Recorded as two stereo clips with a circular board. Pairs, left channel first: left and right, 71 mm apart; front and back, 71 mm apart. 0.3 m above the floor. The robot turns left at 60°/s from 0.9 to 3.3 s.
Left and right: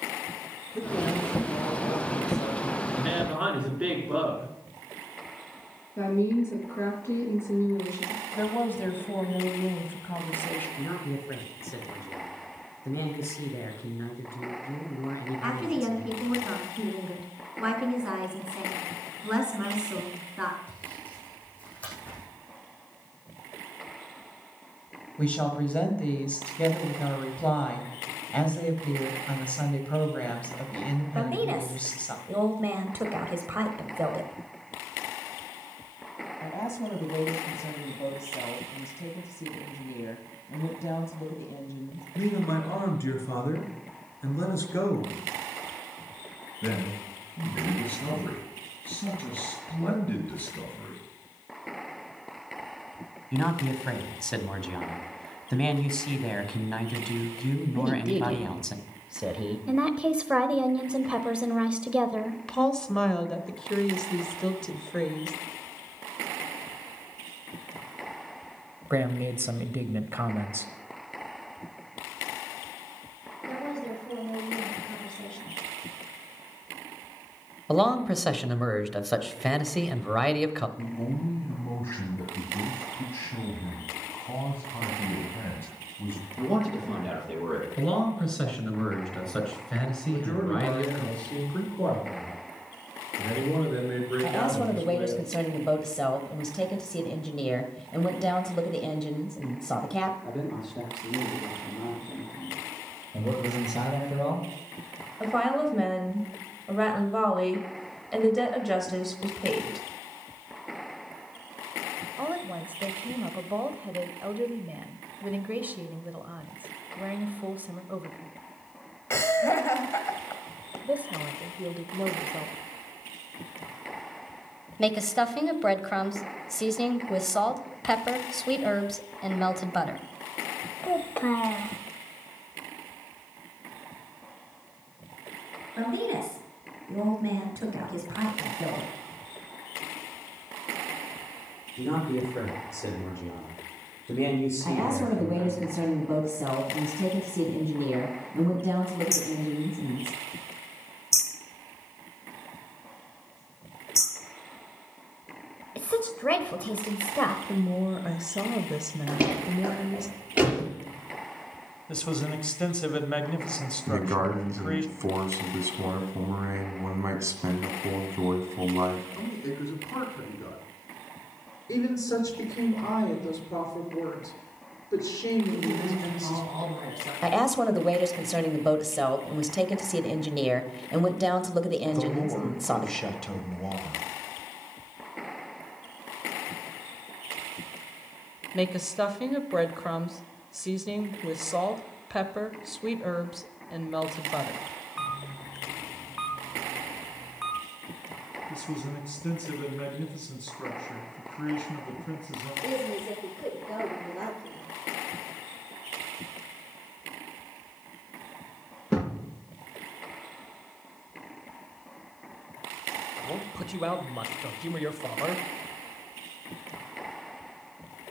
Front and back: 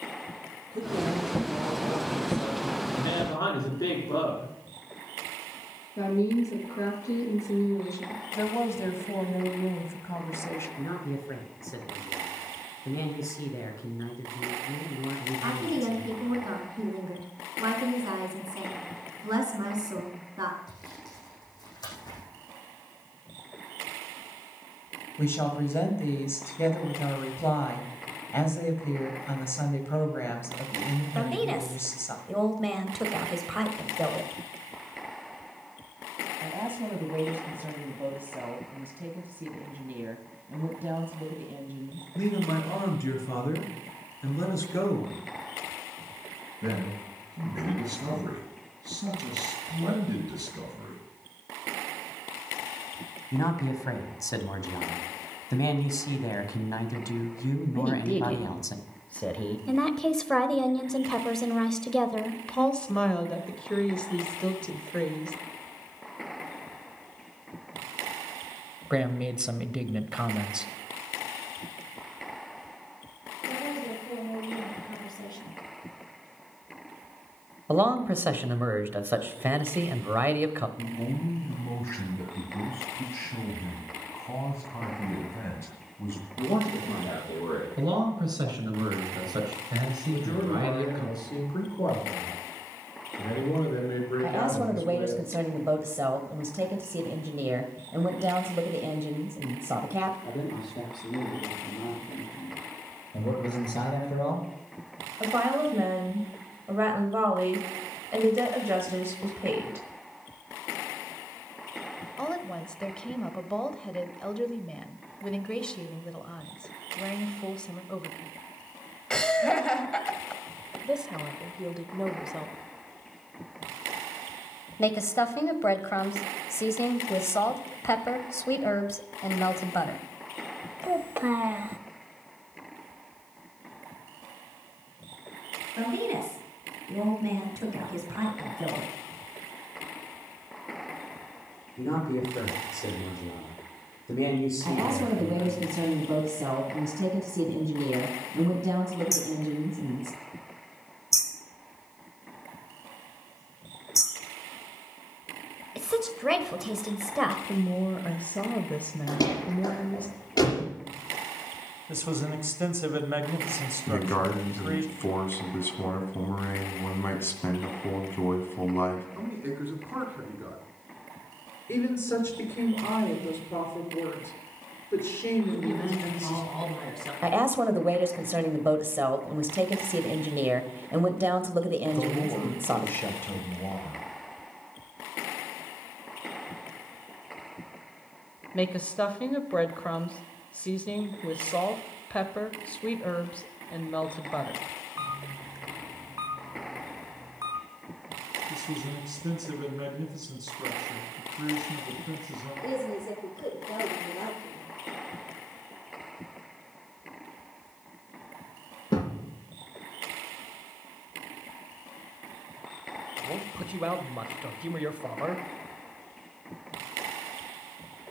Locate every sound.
0.7 s a man speaking: 175° left, 5 m; by 2.8 s 55° left, 5 m
2.9 s a woman speaking: 5° left, 4.5 m; by 4.5 s 15° right, 4.5 m
6.0 s a woman speaking: 35° left, 5.5 m
8.3 s a woman speaking: 35° left, 1.8 m
10.8 s a man speaking: 40° left, 3.5 m
15.4 s a woman speaking: 165° right, 3.5 m
20.7 s sawing: 20° left, 6 m
25.2 s a woman speaking: 30° left, 1.9 m
31.1 s a woman speaking: 95° right, 1.4 m
36.4 s a woman speaking: 125° left, 1.5 m
42.1 s a man speaking: 40° left, 4 m
46.6 s a man speaking: 150° left, 4.5 m
53.3 s a man speaking: 10° left, 1.5 m
57.8 s a man speaking: 30° right, 1.4 m
59.7 s a woman speaking: 60° right, 0.9 m
62.5 s a woman speaking: 35° left, 1.1 m
68.9 s a man speaking: 105° right, 1.1 m
73.4 s a woman speaking: 15° left, 4.5 m
77.7 s a man speaking: straight behind, 1.0 m
80.8 s a man speaking: 40° left, 2.5 m
86.4 s a man speaking: 5° left, 7.5 m
87.8 s a man speaking: 170° left, 4.5 m
90.0 s a man speaking: 20° left, 4.5 m
94.2 s a woman speaking: 165° left, 1.3 m
100.2 s a man speaking: straight ahead, 6.5 m
103.1 s a man speaking: 5° right, 8.5 m
105.2 s a woman speaking: straight behind, 1.4 m
112.2 s a woman speaking: 60° right, 1.0 m
119.1 s laughter: 75° left, 1.5 m
120.8 s a woman speaking: 110° right, 0.9 m
124.8 s a woman speaking: 5° left, 1.2 m
130.8 s a child speaking: 135° left, 0.7 m
135.8 s a woman speaking: 145° right, 4 m
141.8 s a man speaking: 40° left, 7 m
144.7 s a woman speaking: 140° right, 2.5 m
149.1 s hammering: 40° left, 7 m
155.8 s a woman speaking: 100° left, 1.2 m
157.5 s a woman speaking: 20° right, 1.0 m
159.1 s a door slam: 20° right, 4.5 m
161.9 s a man speaking: 155° left, 1.5 m
163.9 s a man speaking: 50° right, 2 m
169.2 s a man speaking: 120° left, 3 m
171.7 s a woman speaking: 50° left, 5 m
175.5 s a man speaking: 80° right, 2.5 m
177.2 s a woman speaking: 175° right, 1.2 m
181.9 s a man speaking: 15° left, 1.7 m
188.5 s a woman speaking: 15° right, 0.9 m
195.0 s a camera shutter: 175° right, 1.5 m
198.5 s a man speaking: 155° left, 3.5 m
202.6 s a woman speaking: 10° left, 7.5 m
208.9 s a thud: 10° left, 7.5 m
213.2 s a man speaking: 165° right, 0.9 m